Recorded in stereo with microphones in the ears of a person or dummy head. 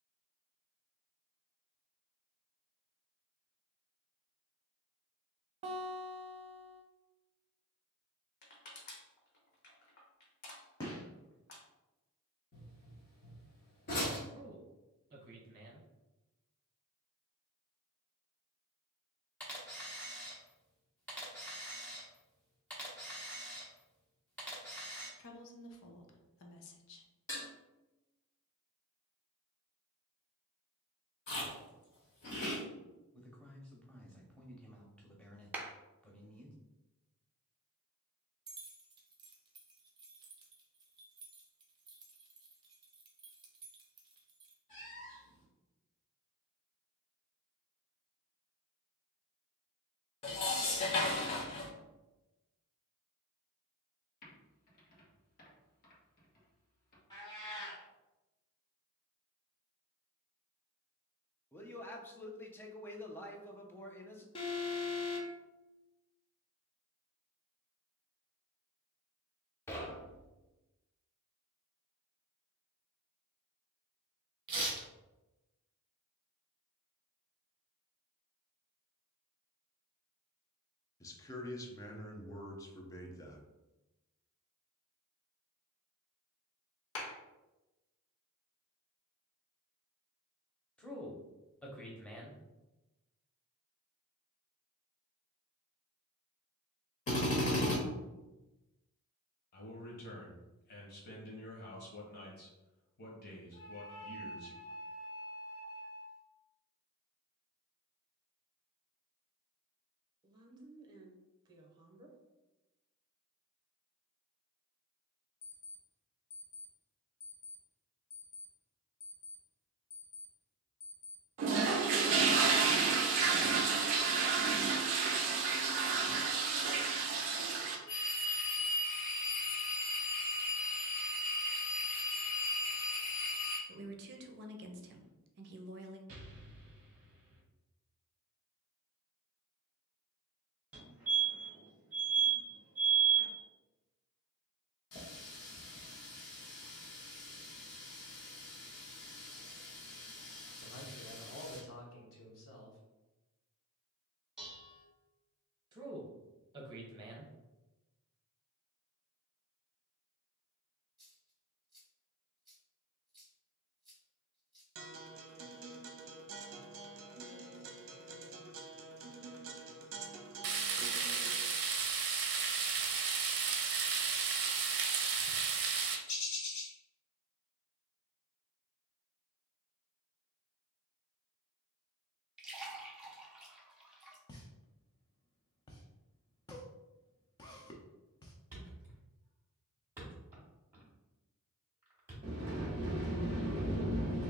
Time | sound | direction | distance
5.6 | a guitar | 30° right (ahead or behind) | 0.5 m
8.4 | crushing | 50° left (ahead or behind) | 1.0 m
10.8 | a gunshot | 20° left (ahead or behind) | 0.9 m
12.5 | a pop | 40° left (ahead or behind) | 1.1 m
14.3 | a man speaking | 35° right (ahead or behind) | 1.1 m
19.4 | a camera shutter | 5° left (ahead or behind) | 1.2 m
25.2 | a woman speaking | 70° left (ahead or behind) | 0.9 m
27.3 | dishes clattering | 20° left (ahead or behind) | 1.8 m
31.3 | chewing | 45° left (ahead or behind) | 1.3 m
33.1 | a man speaking | 5° left (ahead or behind) | 0.8 m
35.5 | a clap | 10° right (ahead or behind) | 0.6 m
38.5 | keys jangling | 30° right (ahead or behind) | 0.9 m
44.7 | a cat meowing | 35° left (ahead or behind) | 1.7 m
50.2 | dishes clattering | 30° left (ahead or behind) | 0.5 m
54.2 | typing on a keyboard | 50° left (ahead or behind) | 1.4 m
57.1 | a cat meowing | 20° left (ahead or behind) | 0.9 m
61.5 | a man speaking | 10° left (ahead or behind) | 0.6 m
64.3 | an alarm | 25° left (ahead or behind) | 0.8 m
69.7 | knocking | 10° left (ahead or behind) | 0.7 m
74.5 | tearing paper | 35° right (ahead or behind) | 1.2 m
81.0 | a man speaking | 15° left (ahead or behind) | 0.7 m
87.0 | a clap | 75° left (ahead or behind) | 1.2 m
90.8 | a man speaking | 5° left (ahead or behind) | 0.9 m
97.1 | a drill | 35° left (ahead or behind) | 1.0 m
99.5 | a man speaking | 50° left (ahead or behind) | 1.2 m
103.5 | a flute | 20° left (ahead or behind) | 1.5 m
110.2 | a woman speaking | 25° right (ahead or behind) | 1.0 m
115.4 | an alarm clock | 60° left (ahead or behind) | 1.2 m
121.4 | a toilet flushing | 40° right (ahead or behind) | 0.5 m
127.9 | a phone ringing | 30° left (ahead or behind) | 0.9 m
133.7 | a woman speaking | 55° right (ahead or behind) | 0.6 m
136.1 | an explosion | 40° right (ahead or behind) | 0.9 m
140.7 | a fire alarm | 10° right (ahead or behind) | 1.9 m
144.9 | a running tap | 65° left (ahead or behind) | 1.1 m
150.6 | a man speaking | 65° left (ahead or behind) | 1.0 m
154.4 | dishes clattering | 5° right (ahead or behind) | 1.3 m
155.7 | a man speaking | 25° right (ahead or behind) | 1.2 m
161.0 | a dropped coin | centre (ahead or behind) | 2.0 m
164.8 | a guitar | 65° right (ahead or behind) | 0.7 m
170.4 | frying | 60° right (ahead or behind) | 0.6 m
176.1 | a bird | 60° left (ahead or behind) | 1.3 m
182.4 | a splash | 5° right (ahead or behind) | 0.8 m
184.3 | a pop | 20° left (ahead or behind) | 0.5 m
188.5 | a thud | 15° right (ahead or behind) | 1.8 m
192.2 | a sliding door | 15° right (ahead or behind) | 0.6 m